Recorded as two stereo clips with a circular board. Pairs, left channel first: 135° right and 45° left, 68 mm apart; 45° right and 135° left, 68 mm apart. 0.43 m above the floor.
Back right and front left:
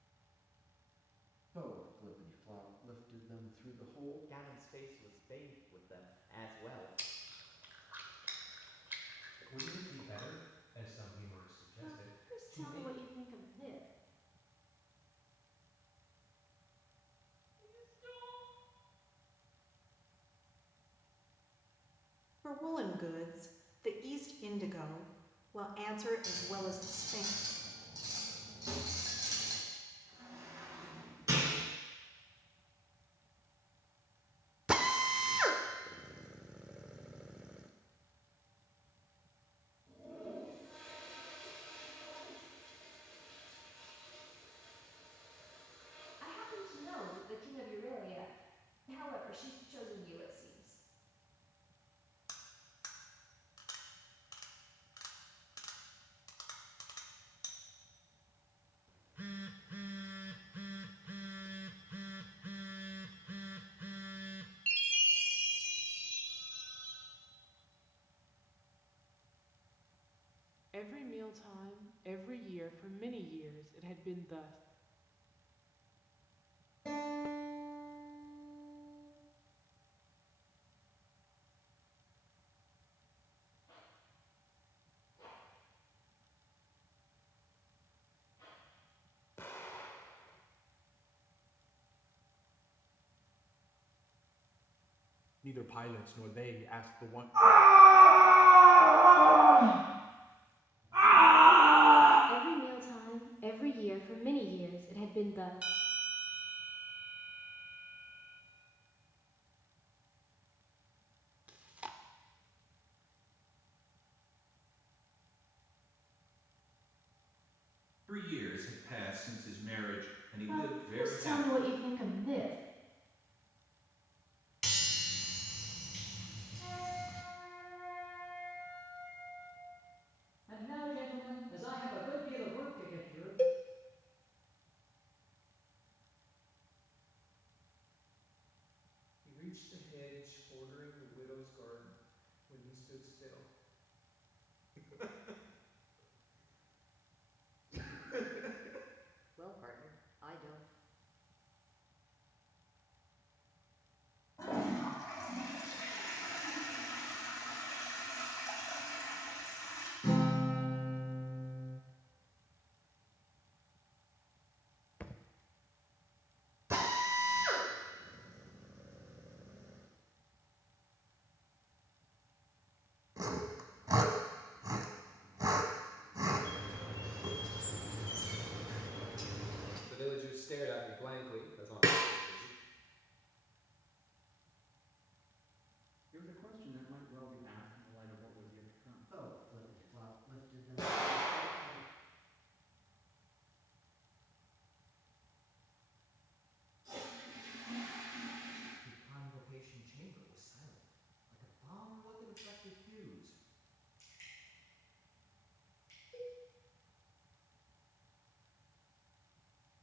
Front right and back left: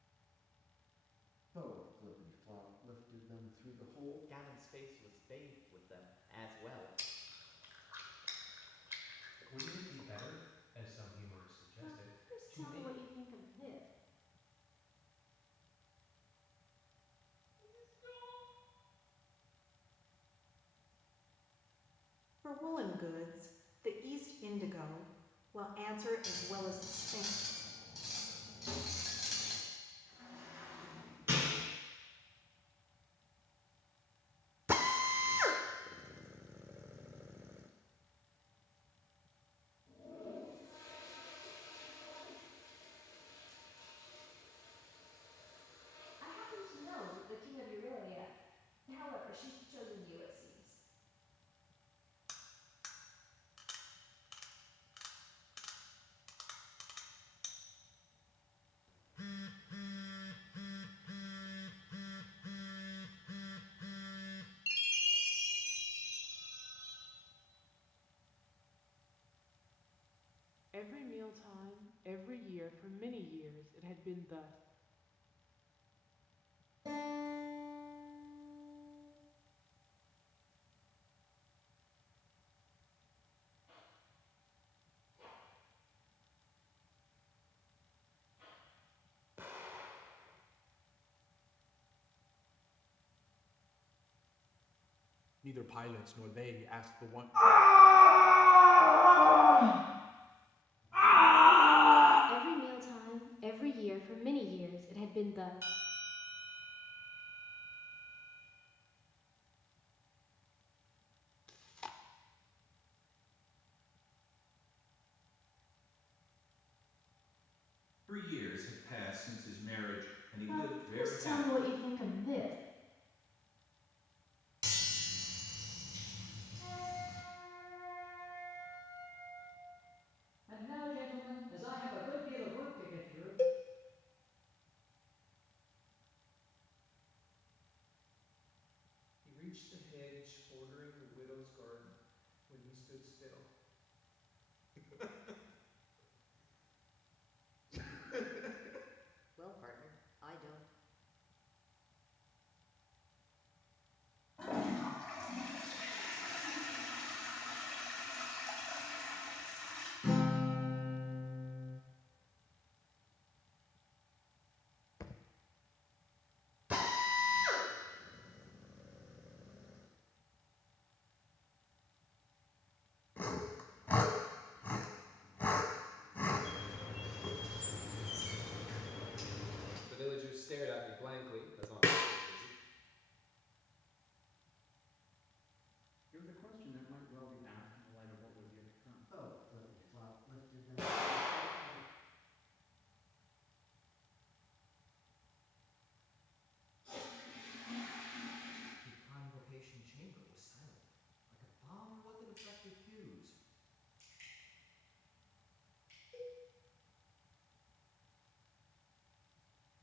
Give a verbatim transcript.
So Flippity Flop lifted them through the hole. Gannon's face was bathed with them as well. Wouldn't it be better, as some humorists suggested, well, first tell me what you think of this. For woolen goods, the East Indigo will answer as well as the Sphinx. I happen to know the King of Euralia. However, she's chosen you, it seems. Every mealtime, every year, for many years, it had been thus. Neither pilots nor they asked the one. Every mealtime, every year, for many years, it had been thus. Three years had passed since his marriage, and he well, lived very happily. First tell me what you think of this. And now, gentlemen, as I have a good deal of work to get through. He reached the hedge bordering the widow's garden when he stood still. Well, partner, I don't. The villagers stared at me blankly, as on occasion. Here's a question that might well be asked in the light of what was yet to come. So Flippity Flop lifted them through the The convocation chamber was silent, like a bomb with a defective fuse.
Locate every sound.
1.5 s a man speaking: 105° left, 2.5 m; by 4.2 s 155° left, 2 m
4.3 s a man speaking: 125° right, 1.1 m
7.0 s chewing: 95° left, 1.2 m
9.5 s a man speaking: 120° right, 2.5 m
11.8 s a woman speaking: 40° right, 1.3 m
17.6 s crying: 20° right, 1.5 m
22.4 s a woman speaking: 135° left, 1.3 m
26.2 s a clink: 50° left, 2 m
28.7 s a rattle: 85° left, 2.5 m
34.7 s a drill: 110° left, 0.8 m
39.9 s a toilet flushing: 55° right, 2 m
46.2 s a woman speaking: 140° left, 3 m
52.3 s cutlery clinking: 130° right, 0.9 m
58.9 s a phone buzzing: 10° right, 0.6 m
64.7 s a chime: 165° left, 1.4 m
70.7 s a woman speaking: 125° left, 0.8 m
76.8 s a guitar: 150° left, 4.5 m
83.7 s a zipper: 165° right, 5.5 m
89.4 s an explosion: straight behind, 0.8 m
95.4 s a man speaking: 155° right, 0.8 m
97.3 s a scream: 40° left, 2 m
102.3 s a woman speaking: 125° right, 0.9 m
105.6 s a bell: 110° left, 1.4 m
111.5 s chewing: 10° left, 0.6 m
118.1 s a man speaking: 10° right, 3.5 m
120.5 s a woman speaking: 20° right, 4 m
124.6 s a chime: 140° left, 1.9 m
126.6 s a flute: 65° right, 1.2 m
130.5 s a man speaking: 170° left, 3.5 m
133.4 s a cowbell: 80° right, 0.8 m
139.2 s a man speaking: 110° right, 2.0 m
144.8 s laughter: 35° left, 1.5 m
149.4 s a woman speaking: 50° left, 1.2 m
154.4 s a toilet flushing: 125° right, 2.5 m
160.0 s a guitar: 150° right, 2.5 m
165.0 s a thud: 70° right, 0.5 m
166.7 s a drill: 75° left, 2 m
173.2 s sawing: 15° left, 1.0 m
176.3 s a squeak: 50° left, 4 m
179.9 s a man speaking: 170° right, 1.6 m
181.8 s a snare drum: 10° left, 1.0 m
186.1 s a man speaking: 35° left, 5 m
189.1 s a man speaking: 10° right, 5 m
190.8 s an explosion: 165° right, 4 m
196.8 s a toilet flushing: 30° left, 3.5 m
198.8 s a man speaking: 50° left, 4.5 m
202.4 s a crack: 175° right, 5.5 m
206.1 s a cowbell: 135° right, 2.5 m